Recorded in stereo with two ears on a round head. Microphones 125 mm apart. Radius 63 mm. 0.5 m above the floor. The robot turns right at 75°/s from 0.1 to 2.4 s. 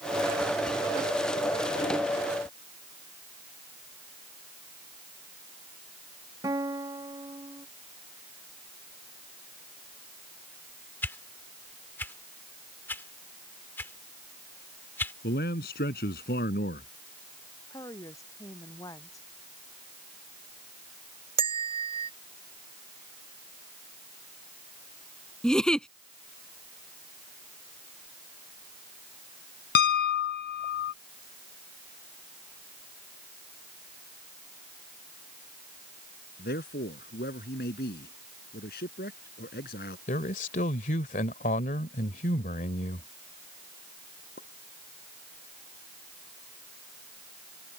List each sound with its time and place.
6.4 s a guitar: 25° right (ahead or behind)
11.0 s a whoosh: 15° left (ahead or behind)
15.2 s a man speaking: 80° left
17.7 s a woman speaking: 20° left (ahead or behind)
21.4 s a bell: 45° right (ahead or behind)
25.4 s a giggle: 5° left (ahead or behind)
29.8 s a piano: 70° left (ahead or behind)
36.4 s a man speaking: 75° left (ahead or behind)
40.1 s a man speaking: 60° left (ahead or behind)
44.4 s a pop: 80° left